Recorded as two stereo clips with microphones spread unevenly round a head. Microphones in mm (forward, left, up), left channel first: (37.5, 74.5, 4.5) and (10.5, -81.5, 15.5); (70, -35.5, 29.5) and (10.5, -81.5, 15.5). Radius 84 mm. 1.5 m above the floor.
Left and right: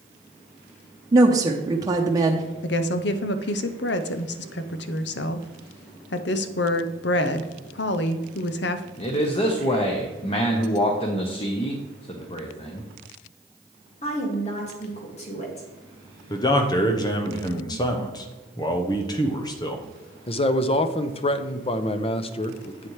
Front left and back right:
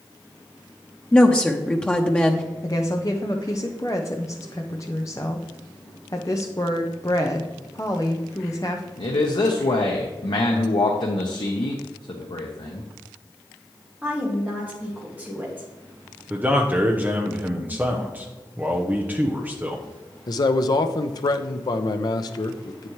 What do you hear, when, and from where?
1.1 s a woman speaking: 35° right, 0.7 m
2.6 s a woman speaking: 105° left, 0.6 m
9.0 s a man speaking: 25° left, 1.0 m
14.0 s a woman speaking: 135° left, 2.0 m
16.3 s a man speaking: 145° left, 0.9 m
20.3 s a man speaking: 25° left, 0.6 m